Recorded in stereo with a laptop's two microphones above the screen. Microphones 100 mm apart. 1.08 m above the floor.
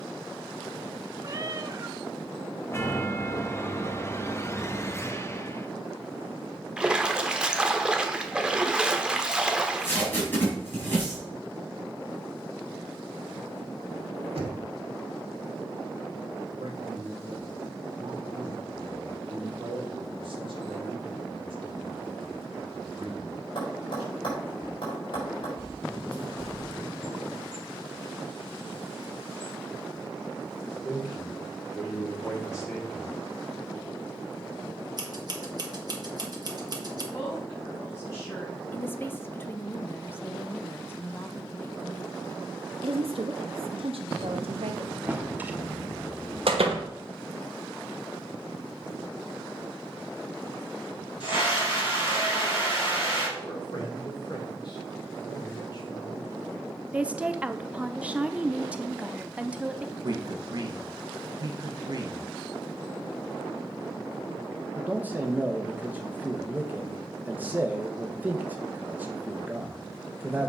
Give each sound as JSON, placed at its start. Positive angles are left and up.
{"t": 1.2, "sound": "a cat meowing", "side_deg": -40, "distance_m": 0.6}
{"t": 2.7, "sound": "a chime", "side_deg": 25, "distance_m": 0.7}
{"t": 6.8, "sound": "a splash", "side_deg": -10, "distance_m": 0.7}
{"t": 9.6, "sound": "tape being pulled", "side_deg": 20, "distance_m": 4.0}
{"t": 14.3, "sound": "knocking", "side_deg": -70, "distance_m": 1.6}
{"t": 16.6, "sound": "a man speaking", "side_deg": -55, "distance_m": 2.0}
{"t": 23.6, "sound": "tapping", "side_deg": 55, "distance_m": 4.5}
{"t": 25.6, "sound": "a bird", "side_deg": 50, "distance_m": 4.0}
{"t": 30.9, "sound": "a man speaking", "side_deg": 25, "distance_m": 2.0}
{"t": 35.0, "sound": "scissors", "side_deg": -45, "distance_m": 1.7}
{"t": 37.1, "sound": "a woman speaking", "side_deg": 25, "distance_m": 4.5}
{"t": 38.7, "sound": "a woman speaking", "side_deg": 20, "distance_m": 0.7}
{"t": 42.8, "sound": "a woman speaking", "side_deg": -70, "distance_m": 1.1}
{"t": 45.1, "sound": "a drawer", "side_deg": -20, "distance_m": 0.6}
{"t": 46.5, "sound": "a door slam", "side_deg": -80, "distance_m": 1.2}
{"t": 51.2, "sound": "a scream", "side_deg": 55, "distance_m": 4.0}
{"t": 53.4, "sound": "a man speaking", "side_deg": 45, "distance_m": 1.7}
{"t": 56.9, "sound": "a woman speaking", "side_deg": -10, "distance_m": 0.5}
{"t": 60.0, "sound": "a man speaking", "side_deg": -45, "distance_m": 0.7}
{"t": 64.8, "sound": "a man speaking", "side_deg": -15, "distance_m": 0.8}